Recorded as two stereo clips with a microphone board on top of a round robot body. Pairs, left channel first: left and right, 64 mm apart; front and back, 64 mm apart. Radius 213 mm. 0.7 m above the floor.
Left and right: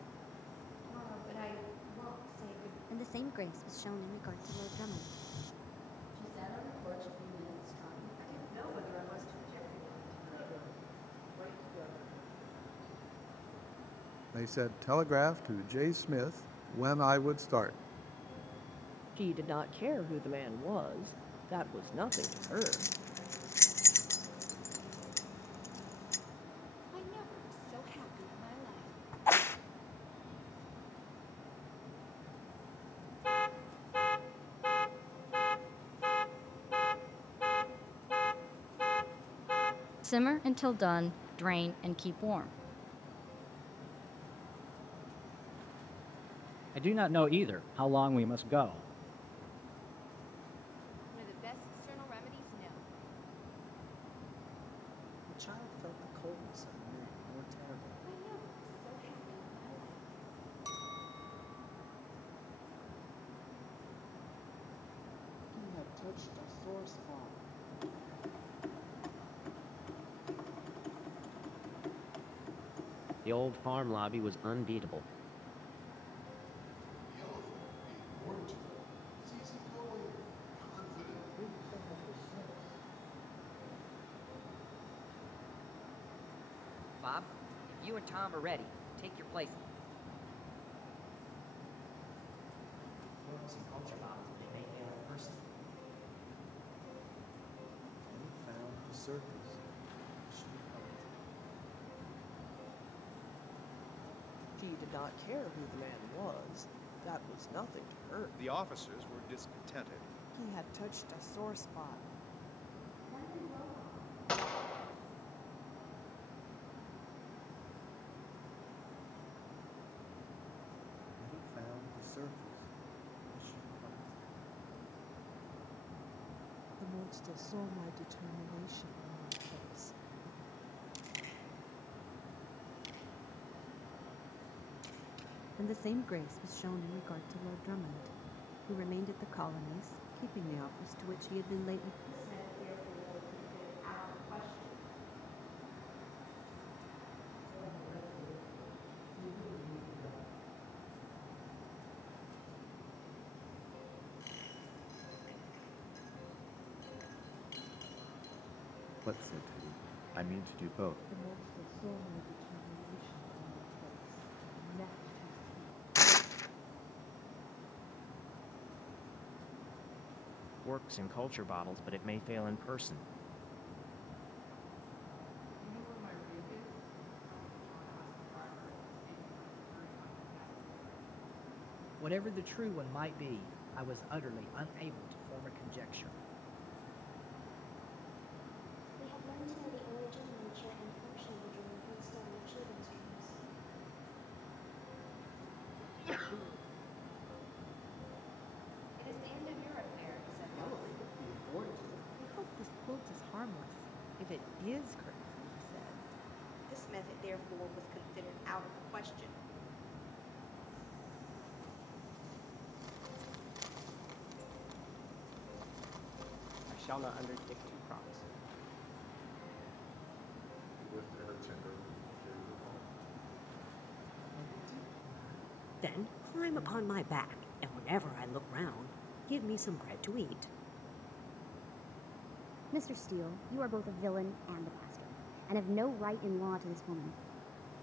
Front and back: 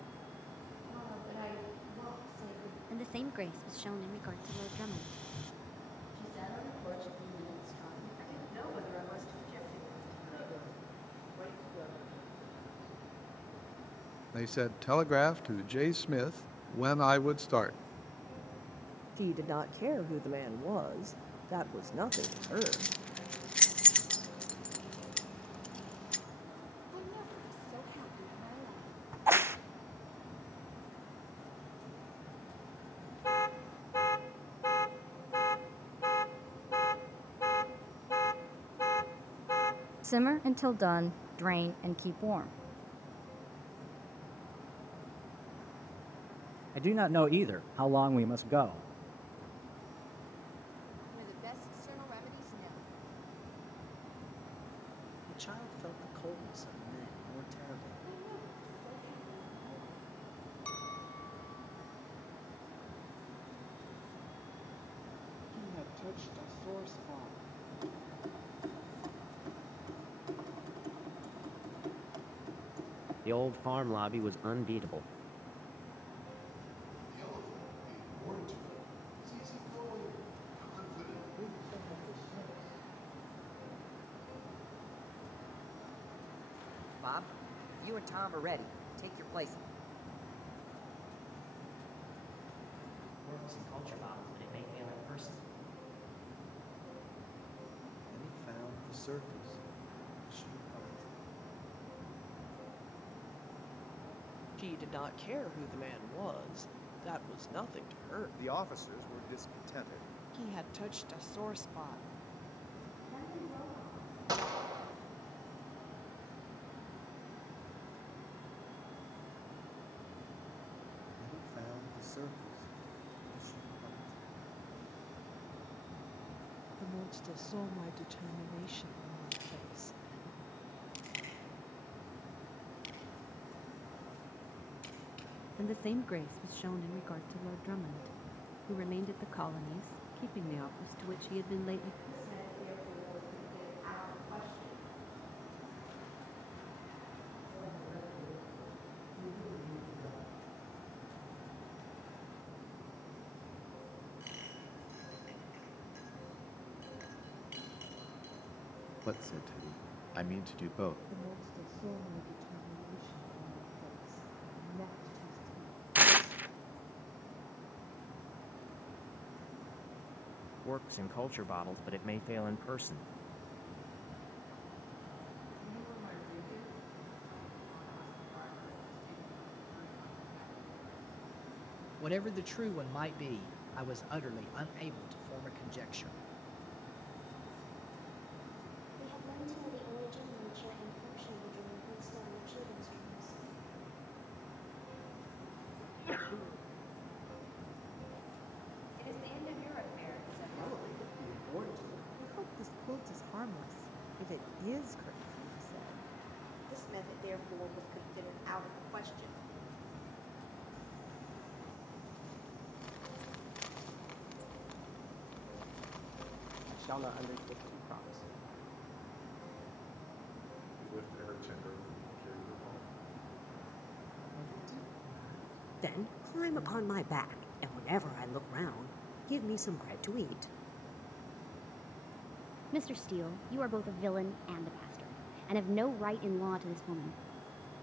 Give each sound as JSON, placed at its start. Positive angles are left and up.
{"t": 0.8, "sound": "a woman speaking", "azimuth_deg": 170, "distance_m": 5.5}
{"t": 2.9, "sound": "a woman speaking", "azimuth_deg": 110, "distance_m": 0.6}
{"t": 4.2, "sound": "a hiss", "azimuth_deg": 75, "distance_m": 0.5}
{"t": 6.2, "sound": "a woman speaking", "azimuth_deg": -95, "distance_m": 7.5}
{"t": 8.2, "sound": "a woman speaking", "azimuth_deg": -105, "distance_m": 8.0}
{"t": 10.3, "sound": "a woman speaking", "azimuth_deg": -110, "distance_m": 4.0}
{"t": 14.3, "sound": "a man speaking", "azimuth_deg": -80, "distance_m": 0.5}
{"t": 19.2, "sound": "a woman speaking", "azimuth_deg": -150, "distance_m": 0.6}
{"t": 22.1, "sound": "keys jangling", "azimuth_deg": 70, "distance_m": 0.6}
{"t": 26.9, "sound": "a woman speaking", "azimuth_deg": 180, "distance_m": 2.5}
{"t": 29.1, "sound": "a crack", "azimuth_deg": 135, "distance_m": 0.7}
{"t": 33.2, "sound": "an alarm", "azimuth_deg": 20, "distance_m": 1.1}
{"t": 40.0, "sound": "a woman speaking", "azimuth_deg": -170, "distance_m": 0.5}
{"t": 46.8, "sound": "a man speaking", "azimuth_deg": -150, "distance_m": 0.5}
{"t": 51.1, "sound": "a woman speaking", "azimuth_deg": 155, "distance_m": 1.2}
{"t": 55.3, "sound": "a man speaking", "azimuth_deg": -90, "distance_m": 2.0}
{"t": 58.0, "sound": "a woman speaking", "azimuth_deg": -175, "distance_m": 3.0}
{"t": 60.6, "sound": "a clink", "azimuth_deg": -70, "distance_m": 5.5}
{"t": 65.5, "sound": "a woman speaking", "azimuth_deg": 125, "distance_m": 1.6}
{"t": 67.8, "sound": "keys jangling", "azimuth_deg": 170, "distance_m": 1.5}
{"t": 73.2, "sound": "a man speaking", "azimuth_deg": -145, "distance_m": 0.6}
{"t": 77.1, "sound": "a man speaking", "azimuth_deg": 180, "distance_m": 9.5}
{"t": 81.4, "sound": "a man speaking", "azimuth_deg": 165, "distance_m": 4.5}
{"t": 87.0, "sound": "a man speaking", "azimuth_deg": -155, "distance_m": 1.3}
{"t": 93.2, "sound": "a man speaking", "azimuth_deg": -110, "distance_m": 5.5}
{"t": 98.1, "sound": "a man speaking", "azimuth_deg": -80, "distance_m": 3.0}
{"t": 104.6, "sound": "a woman speaking", "azimuth_deg": 75, "distance_m": 0.8}
{"t": 108.4, "sound": "a man speaking", "azimuth_deg": 0, "distance_m": 0.7}
{"t": 110.3, "sound": "a woman speaking", "azimuth_deg": 105, "distance_m": 0.7}
{"t": 113.0, "sound": "a woman speaking", "azimuth_deg": -125, "distance_m": 6.5}
{"t": 114.3, "sound": "a gunshot", "azimuth_deg": 165, "distance_m": 1.8}
{"t": 121.2, "sound": "a man speaking", "azimuth_deg": -145, "distance_m": 2.0}
{"t": 126.8, "sound": "a woman speaking", "azimuth_deg": -80, "distance_m": 0.9}
{"t": 129.3, "sound": "a crack", "azimuth_deg": -70, "distance_m": 4.0}
{"t": 135.6, "sound": "a woman speaking", "azimuth_deg": 60, "distance_m": 0.6}
{"t": 142.1, "sound": "a woman speaking", "azimuth_deg": 175, "distance_m": 7.5}
{"t": 147.5, "sound": "a man speaking", "azimuth_deg": 130, "distance_m": 7.0}
{"t": 154.2, "sound": "a clink", "azimuth_deg": 130, "distance_m": 7.0}
{"t": 159.1, "sound": "a man speaking", "azimuth_deg": -65, "distance_m": 0.9}
{"t": 161.1, "sound": "a woman speaking", "azimuth_deg": 160, "distance_m": 1.4}
{"t": 165.9, "sound": "tearing paper", "azimuth_deg": 120, "distance_m": 0.7}
{"t": 170.7, "sound": "a man speaking", "azimuth_deg": 30, "distance_m": 0.5}
{"t": 175.6, "sound": "a woman speaking", "azimuth_deg": -145, "distance_m": 9.5}
{"t": 182.0, "sound": "a man speaking", "azimuth_deg": -75, "distance_m": 0.9}
{"t": 189.0, "sound": "a woman speaking", "azimuth_deg": 160, "distance_m": 3.0}
{"t": 195.8, "sound": "a sneeze", "azimuth_deg": -20, "distance_m": 1.0}
{"t": 199.0, "sound": "a woman speaking", "azimuth_deg": -60, "distance_m": 5.0}
{"t": 200.5, "sound": "a man speaking", "azimuth_deg": 150, "distance_m": 3.0}
{"t": 202.2, "sound": "a woman speaking", "azimuth_deg": -160, "distance_m": 0.6}
{"t": 206.7, "sound": "a woman speaking", "azimuth_deg": 175, "distance_m": 3.5}
{"t": 210.7, "sound": "crumpling", "azimuth_deg": -75, "distance_m": 1.7}
{"t": 216.7, "sound": "a man speaking", "azimuth_deg": 180, "distance_m": 1.0}
{"t": 220.8, "sound": "a man speaking", "azimuth_deg": -120, "distance_m": 4.5}
{"t": 224.3, "sound": "a woman speaking", "azimuth_deg": -145, "distance_m": 3.5}
{"t": 225.8, "sound": "a woman speaking", "azimuth_deg": 40, "distance_m": 0.9}
{"t": 232.7, "sound": "a woman speaking", "azimuth_deg": -110, "distance_m": 0.6}